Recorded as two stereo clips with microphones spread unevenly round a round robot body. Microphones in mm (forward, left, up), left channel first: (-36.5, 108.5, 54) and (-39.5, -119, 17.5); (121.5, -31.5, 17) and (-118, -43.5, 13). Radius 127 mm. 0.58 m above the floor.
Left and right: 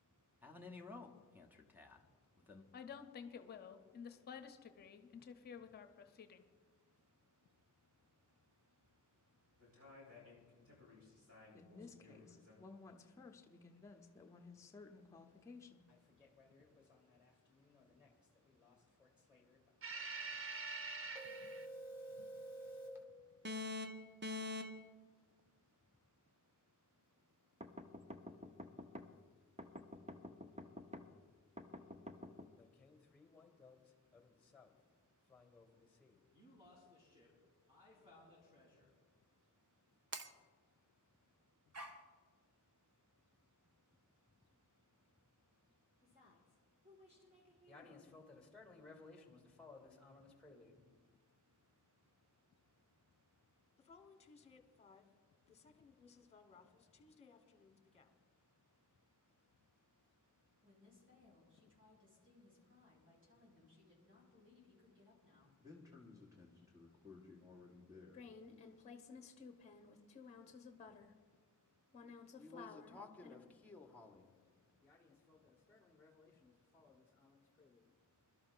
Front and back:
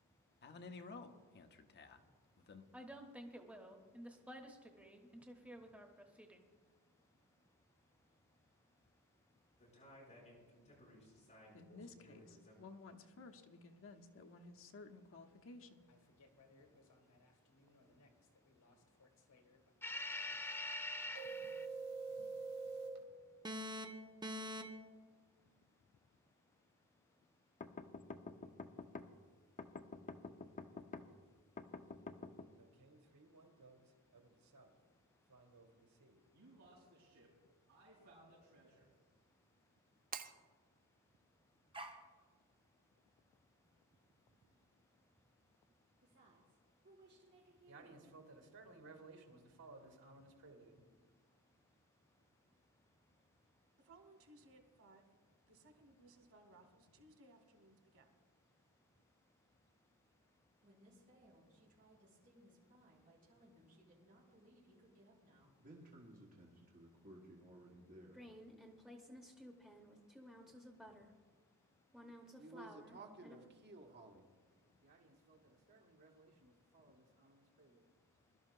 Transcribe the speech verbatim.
Haven't any row, answered Tad. Then I don't think it will, in the slightest degree, interfere with our proceeding. The tie that in contemporary society... In this case, one wants first to be convinced that one has certain qualification. I forget whether it was on that afternoon or the next that we lost Fort Slater, but... There came three white doves out of the south, flying over the sea. You lost the ship. I found the treasure. Who wished to make a hero? The audience felt that a startling revelation was to follow this ominous prelude. The following Tuesday at five, the second of Missus Van Raffles' Tuesday afternoons began. When this failed, she tried to sting his pride by telling him she did not believe he could get up now. Ben turned his attention to the clergy already there. Drain and place in a stew pan with two ounces of butter, one ounce of he flour. He was a-talking of keel, Holly. The audience felt that a startling revelation was to follow this ominous prelude.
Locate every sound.
0.4 s a man speaking: 20° right, 1.0 m
2.7 s a woman speaking: 105° left, 1.0 m
9.6 s a man speaking: 60° right, 7.5 m
11.5 s a woman speaking: 5° left, 1.0 m
15.9 s a man speaking: 5° right, 2.5 m
19.8 s an alarm: 80° right, 0.9 m
21.1 s a phone ringing: 170° right, 2.5 m
23.4 s an alarm: 105° right, 0.9 m
27.6 s knocking: 45° right, 0.7 m
32.6 s a man speaking: 175° left, 2.5 m
36.3 s a man speaking: 155° right, 5 m
40.1 s breaking glass: 120° right, 0.7 m
41.7 s a dog barking: 110° right, 1.2 m
46.0 s a woman speaking: 145° right, 2.5 m
47.7 s a man speaking: straight behind, 3 m
53.8 s a woman speaking: 155° left, 1.7 m
60.6 s a woman speaking: 120° right, 5 m
65.6 s a man speaking: 150° right, 1.6 m
68.1 s a woman speaking: 105° left, 1.2 m
72.4 s a man speaking: straight behind, 1.6 m
74.8 s a man speaking: 175° left, 1.5 m